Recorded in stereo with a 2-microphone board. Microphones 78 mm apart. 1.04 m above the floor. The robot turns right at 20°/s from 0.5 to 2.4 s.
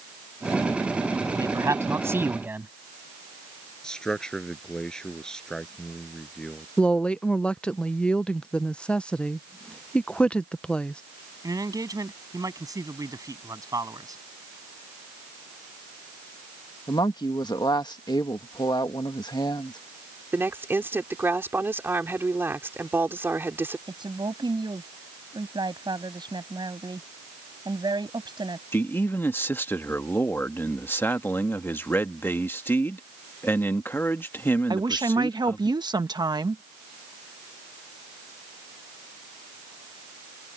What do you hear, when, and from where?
1.4 s a man speaking: 45° right (ahead or behind); by 2.7 s 25° right (ahead or behind)
3.8 s a man speaking: 10° left (ahead or behind)
6.8 s a woman speaking: 10° left (ahead or behind)
11.4 s a man speaking: 50° right (ahead or behind)
16.9 s a woman speaking: 65° left (ahead or behind)
20.3 s a woman speaking: 30° right (ahead or behind)
23.9 s a woman speaking: 70° right (ahead or behind)
28.7 s a man speaking: 25° left (ahead or behind)
34.7 s a woman speaking: 65° right (ahead or behind)